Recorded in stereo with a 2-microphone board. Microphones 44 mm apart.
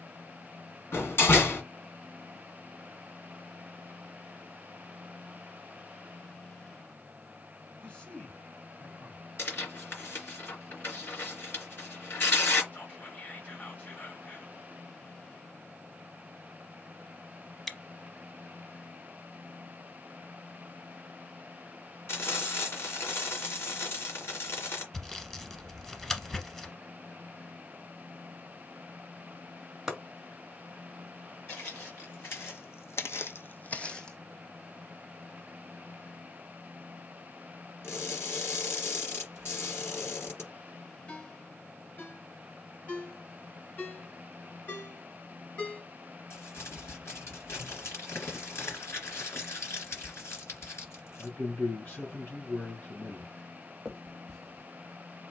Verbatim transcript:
I've been doing seventy words a minute.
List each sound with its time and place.
0.9 s a door slam: 65° left (ahead or behind), 2.0 m
7.8 s a man speaking: 20° left (ahead or behind), 2 m
9.4 s tearing paper: 60° left (ahead or behind), 3 m
12.7 s whispering: 45° left (ahead or behind), 2.5 m
17.7 s chewing: 5° left (ahead or behind), 0.9 m
22.1 s frying: 70° left (ahead or behind), 2.5 m
24.9 s sawing: 15° left (ahead or behind), 0.9 m
29.9 s chopping: 5° right (ahead or behind), 1.4 m
31.5 s footsteps: 50° left (ahead or behind), 1.9 m; by 34.2 s 10° left (ahead or behind), 1.0 m
37.8 s crushing: 70° left (ahead or behind), 2.5 m
41.1 s a ringtone: 45° left (ahead or behind), 1.5 m
46.3 s crumpling: 75° left (ahead or behind), 2.5 m
51.2 s a man speaking: 40° left (ahead or behind), 3 m
53.9 s a finger snap: 15° left (ahead or behind), 0.7 m